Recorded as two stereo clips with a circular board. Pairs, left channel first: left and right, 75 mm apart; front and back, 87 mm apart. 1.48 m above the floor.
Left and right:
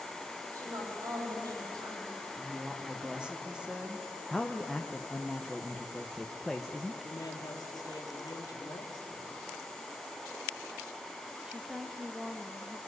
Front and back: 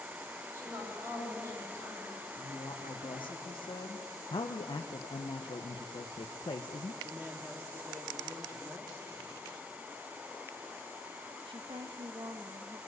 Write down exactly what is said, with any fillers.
How we access unnatural intercourse takes place, isn't it? The man has to say the word next. She thanked me warmly and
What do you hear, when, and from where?
0.5 s a woman speaking: 125° right, 7.5 m
2.4 s a woman speaking: 15° right, 2 m
4.3 s a man speaking: straight ahead, 1.2 m
7.0 s a woman speaking: 115° left, 3 m
11.4 s a woman speaking: 170° right, 1.9 m